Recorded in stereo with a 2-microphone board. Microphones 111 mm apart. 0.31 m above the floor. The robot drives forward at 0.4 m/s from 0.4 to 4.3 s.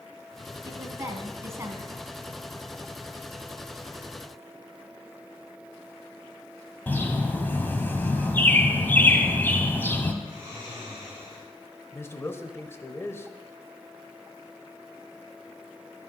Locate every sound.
0.7 s a woman speaking: 35° right (ahead or behind), 1.7 m; by 2.0 s 30° right (ahead or behind), 2 m
6.9 s a bird: 20° left (ahead or behind), 1.2 m
10.2 s snoring: 30° right (ahead or behind), 5 m
11.9 s a man speaking: 25° left (ahead or behind), 0.9 m